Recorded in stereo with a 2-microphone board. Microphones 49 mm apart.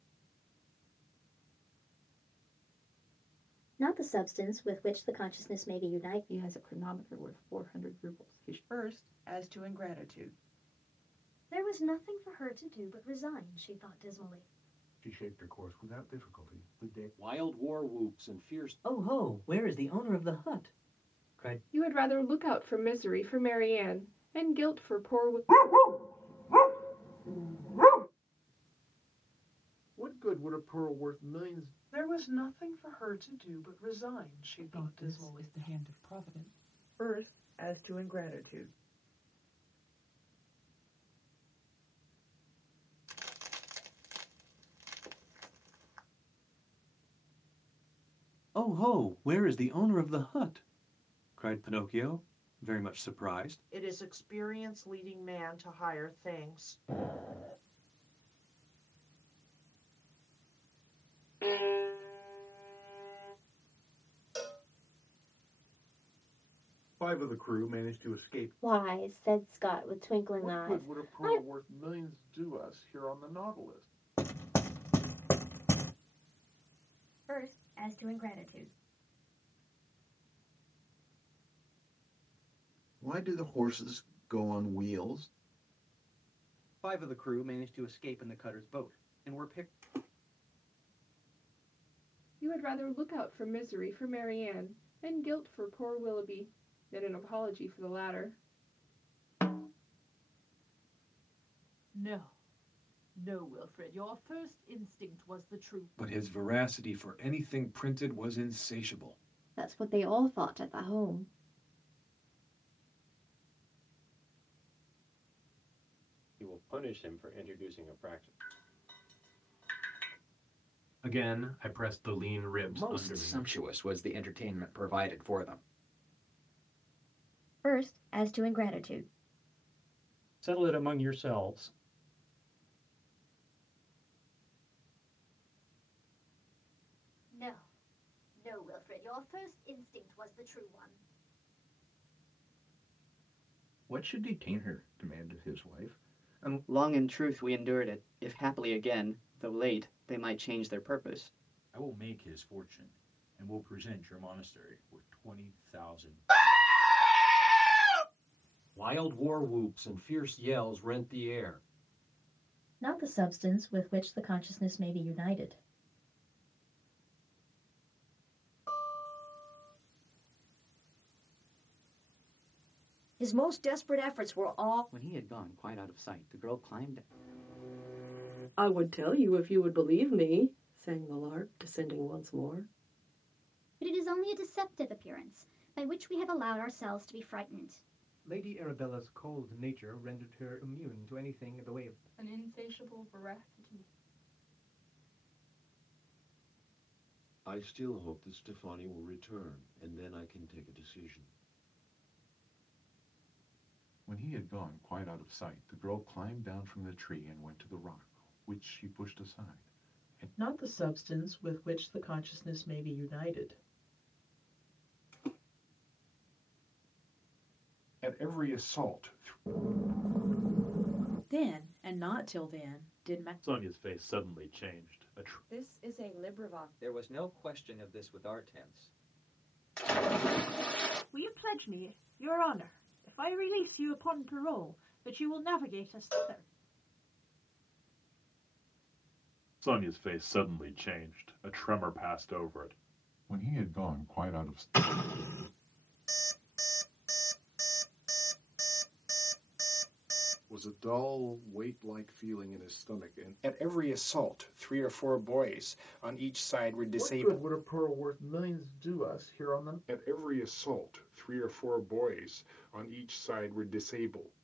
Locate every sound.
3.8 s a woman speaking: 50° left (ahead or behind), 1.6 m
6.3 s a woman speaking: 35° left (ahead or behind), 0.7 m
8.7 s a woman speaking: 20° right (ahead or behind), 0.8 m
11.5 s a woman speaking: 45° left (ahead or behind), 1.7 m
15.0 s a man speaking: 20° left (ahead or behind), 1.8 m
17.2 s a man speaking: 20° right (ahead or behind), 0.6 m
18.8 s a man speaking: 35° left (ahead or behind), 1.4 m
21.7 s a woman speaking: 35° left (ahead or behind), 0.8 m
25.5 s a dog barking: 75° left (ahead or behind), 0.8 m
30.0 s a man speaking: 10° left (ahead or behind), 1.3 m
31.9 s a woman speaking: 25° left (ahead or behind), 1.8 m
34.6 s a woman speaking: centre (ahead or behind), 1.6 m
37.0 s a woman speaking: 45° left (ahead or behind), 1.5 m
43.1 s a crack: 65° right (ahead or behind), 0.6 m
48.5 s a man speaking: 15° left (ahead or behind), 0.6 m
53.7 s a woman speaking: 15° left (ahead or behind), 1.3 m
56.9 s an explosion: 30° left (ahead or behind), 0.6 m
61.4 s a violin: 45° left (ahead or behind), 1.5 m
64.3 s a cowbell: 10° right (ahead or behind), 1.1 m
67.0 s a man speaking: 40° left (ahead or behind), 1.3 m
68.6 s a woman speaking: 25° left (ahead or behind), 1.6 m
70.4 s a man speaking: 30° right (ahead or behind), 1.1 m
74.2 s knocking: 60° left (ahead or behind), 0.7 m
77.3 s a woman speaking: 15° left (ahead or behind), 1.7 m
83.0 s a man speaking: 15° right (ahead or behind), 1.0 m
86.8 s a man speaking: 15° left (ahead or behind), 1.0 m
89.8 s a splash: 55° right (ahead or behind), 0.7 m
92.4 s a woman speaking: 30° left (ahead or behind), 0.7 m
99.4 s a snare drum: 50° left (ahead or behind), 0.7 m
101.9 s a woman speaking: 45° right (ahead or behind), 1.1 m
106.0 s a man speaking: 20° left (ahead or behind), 1.1 m
109.6 s a woman speaking: 35° right (ahead or behind), 0.7 m
116.4 s a man speaking: 15° right (ahead or behind), 1.2 m
118.4 s dripping: 30° left (ahead or behind), 2 m
121.0 s a man speaking: 30° right (ahead or behind), 1.6 m
122.7 s a man speaking: 30° right (ahead or behind), 0.7 m
127.6 s a woman speaking: 20° left (ahead or behind), 0.7 m
130.4 s a man speaking: 15° right (ahead or behind), 0.8 m
137.3 s a woman speaking: 65° left (ahead or behind), 1.3 m
143.9 s a man speaking: 40° right (ahead or behind), 1.1 m
146.7 s a man speaking: 15° right (ahead or behind), 0.6 m
151.7 s a man speaking: 35° right (ahead or behind), 1.3 m
156.3 s a scream: 10° right (ahead or behind), 0.7 m
158.8 s a man speaking: 35° left (ahead or behind), 1.8 m
162.8 s a woman speaking: 35° right (ahead or behind), 1.2 m
168.7 s a guitar: 50° left (ahead or behind), 1.8 m
173.2 s a woman speaking: 5° left (ahead or behind), 1.0 m
174.9 s a man speaking: 25° left (ahead or behind), 0.7 m
177.1 s a microwave: 40° left (ahead or behind), 1.6 m
178.6 s a woman speaking: 35° right (ahead or behind), 0.8 m
183.8 s a woman speaking: 15° right (ahead or behind), 0.6 m
188.2 s a man speaking: 35° right (ahead or behind), 1.7 m
192.2 s a woman speaking: 30° left (ahead or behind), 1.8 m
197.4 s a man speaking: 20° left (ahead or behind), 1.3 m
204.1 s a man speaking: 25° left (ahead or behind), 1.2 m
210.4 s a woman speaking: 35° left (ahead or behind), 1.9 m
215.1 s a splash: 40° left (ahead or behind), 1.5 m
218.0 s a man speaking: 35° left (ahead or behind), 1.3 m
219.5 s breathing: 40° right (ahead or behind), 0.5 m
221.3 s a woman speaking: 5° left (ahead or behind), 0.8 m
223.4 s a man speaking: 30° right (ahead or behind), 0.8 m
225.5 s a woman speaking: 15° right (ahead or behind), 1.1 m
226.8 s a man speaking: 15° left (ahead or behind), 1.2 m
229.8 s a splash: 20° left (ahead or behind), 1.2 m
231.1 s a woman speaking: 40° left (ahead or behind), 1.0 m
236.1 s a cowbell: 30° left (ahead or behind), 1.9 m
239.6 s a man speaking: 30° right (ahead or behind), 0.9 m
243.3 s a man speaking: 15° right (ahead or behind), 1.3 m
244.7 s an explosion: 60° left (ahead or behind), 1.3 m
246.1 s an alarm clock: 85° left, 1.5 m
250.5 s a man speaking: 20° right (ahead or behind), 1.0 m
253.4 s a man speaking: 5° right (ahead or behind), 0.8 m
257.0 s a man speaking: 60° left (ahead or behind), 1.6 m
259.9 s a man speaking: 20° right (ahead or behind), 0.6 m